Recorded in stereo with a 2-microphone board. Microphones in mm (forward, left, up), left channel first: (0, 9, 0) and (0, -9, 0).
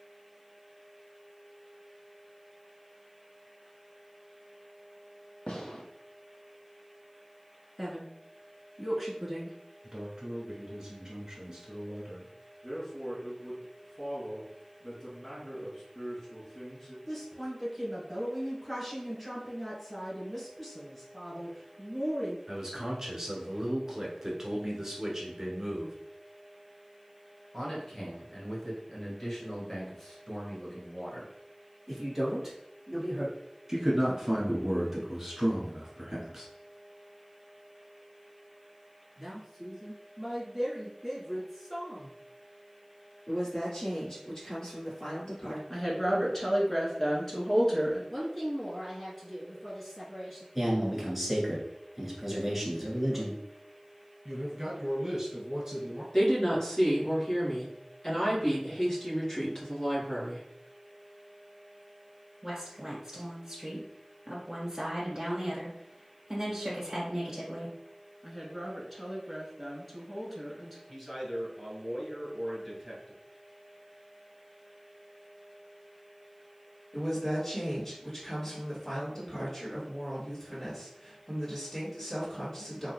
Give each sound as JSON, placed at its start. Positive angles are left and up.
{"t": 5.5, "sound": "a gunshot", "side_deg": 75, "distance_m": 1.3}
{"t": 7.8, "sound": "a woman speaking", "side_deg": 0, "distance_m": 1.2}
{"t": 9.8, "sound": "a man speaking", "side_deg": -25, "distance_m": 1.1}
{"t": 12.6, "sound": "a man speaking", "side_deg": 20, "distance_m": 1.5}
{"t": 17.1, "sound": "a woman speaking", "side_deg": 15, "distance_m": 1.6}
{"t": 22.5, "sound": "a man speaking", "side_deg": -25, "distance_m": 1.1}
{"t": 27.5, "sound": "a man speaking", "side_deg": 30, "distance_m": 1.8}
{"t": 31.9, "sound": "a man speaking", "side_deg": -5, "distance_m": 1.6}
{"t": 33.7, "sound": "a man speaking", "side_deg": -20, "distance_m": 1.4}
{"t": 39.2, "sound": "a man speaking", "side_deg": 5, "distance_m": 1.5}
{"t": 43.3, "sound": "a woman speaking", "side_deg": 50, "distance_m": 1.9}
{"t": 45.7, "sound": "a woman speaking", "side_deg": 20, "distance_m": 1.4}
{"t": 48.1, "sound": "a woman speaking", "side_deg": 10, "distance_m": 1.1}
{"t": 50.5, "sound": "a man speaking", "side_deg": -5, "distance_m": 1.5}
{"t": 54.2, "sound": "a man speaking", "side_deg": -30, "distance_m": 1.8}
{"t": 56.1, "sound": "a woman speaking", "side_deg": 35, "distance_m": 1.6}
{"t": 62.4, "sound": "a woman speaking", "side_deg": -20, "distance_m": 1.5}
{"t": 68.2, "sound": "a woman speaking", "side_deg": 10, "distance_m": 1.1}
{"t": 70.9, "sound": "a man speaking", "side_deg": 10, "distance_m": 1.5}
{"t": 76.9, "sound": "a woman speaking", "side_deg": 25, "distance_m": 1.9}